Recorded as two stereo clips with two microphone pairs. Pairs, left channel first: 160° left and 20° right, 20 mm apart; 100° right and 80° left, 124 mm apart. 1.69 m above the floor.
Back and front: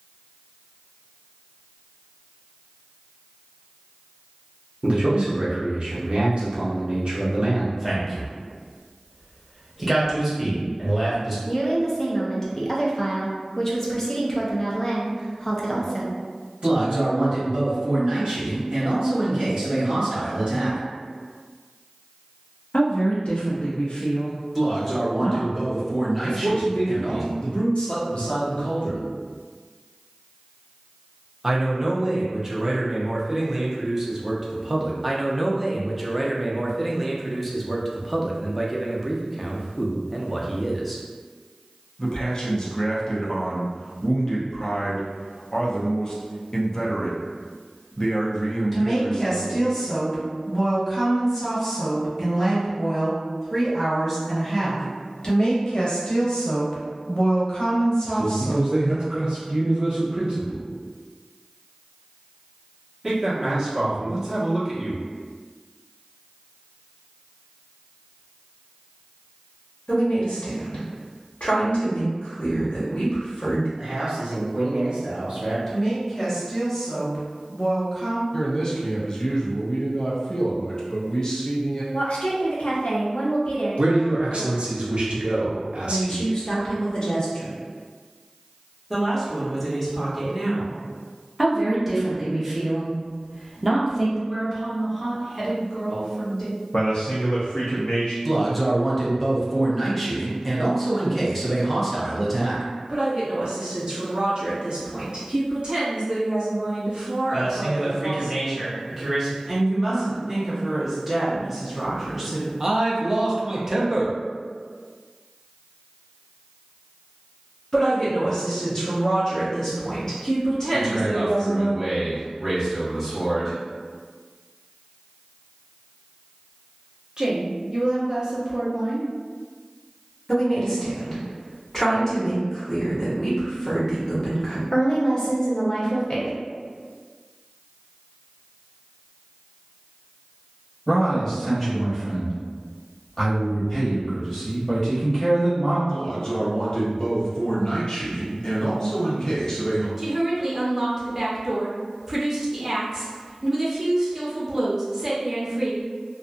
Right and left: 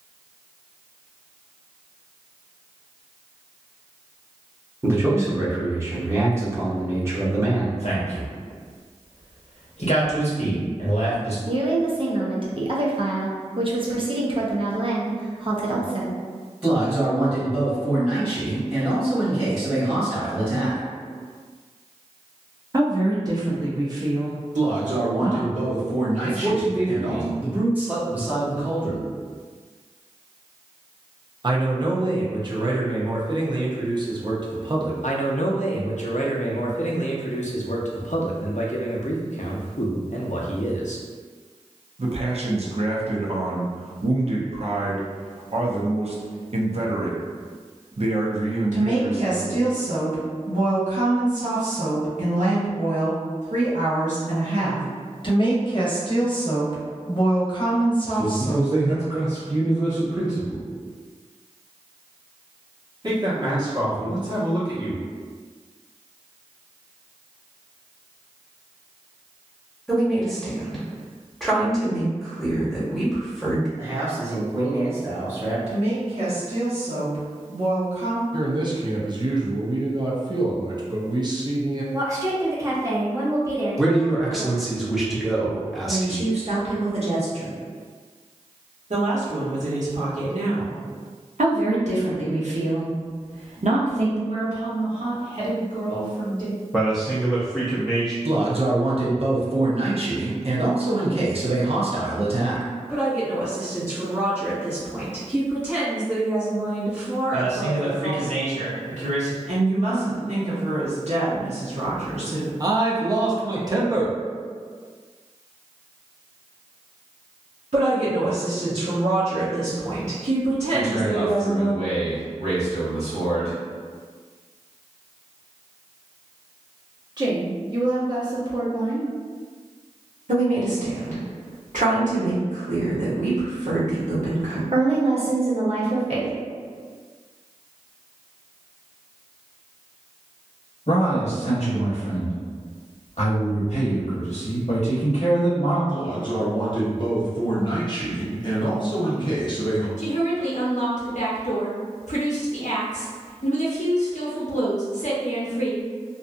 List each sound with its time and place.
4.8 s a man speaking: 15° left, 1.0 m
7.6 s a man speaking: 95° right, 1.0 m
11.5 s a woman speaking: 90° left, 0.7 m
16.6 s a man speaking: 20° left, 1.6 m
22.7 s a woman speaking: 135° left, 0.5 m
24.6 s a man speaking: 65° left, 1.2 m
26.2 s a man speaking: 155° left, 0.9 m
31.4 s a man speaking: 35° left, 0.6 m
35.0 s a man speaking: 110° right, 0.5 m
42.0 s a man speaking: 105° left, 0.6 m
48.7 s a woman speaking: 80° left, 1.6 m
55.2 s a woman speaking: 145° right, 0.8 m
58.0 s a man speaking: 20° left, 0.5 m
63.0 s a man speaking: 30° left, 1.2 m
69.9 s a woman speaking: 170° left, 1.0 m
73.8 s a man speaking: 10° left, 1.3 m
75.7 s a woman speaking: 75° left, 1.0 m
78.3 s a man speaking: 110° left, 0.6 m
81.9 s a woman speaking: 145° left, 0.8 m
83.8 s a man speaking: 10° right, 0.7 m
85.9 s a woman speaking: 115° left, 0.9 m
88.9 s a woman speaking: 65° left, 1.2 m
91.4 s a woman speaking: 65° left, 0.9 m
94.3 s a woman speaking: 85° left, 1.6 m
96.7 s a man speaking: 170° left, 0.5 m
98.2 s a man speaking: 70° left, 0.7 m
102.9 s a woman speaking: 15° left, 1.7 m
107.3 s a man speaking: 60° left, 1.4 m
109.5 s a woman speaking: 60° left, 1.2 m
112.6 s a man speaking: 30° left, 0.6 m
117.7 s a woman speaking: 90° left, 0.9 m
120.7 s a man speaking: 65° left, 1.5 m
127.2 s a woman speaking: 30° left, 1.0 m
130.3 s a woman speaking: 85° left, 1.2 m
134.7 s a woman speaking: 110° left, 0.9 m
140.9 s a man speaking: 120° right, 0.8 m
145.9 s a man speaking: 140° right, 0.6 m
150.0 s a woman speaking: 90° right, 0.8 m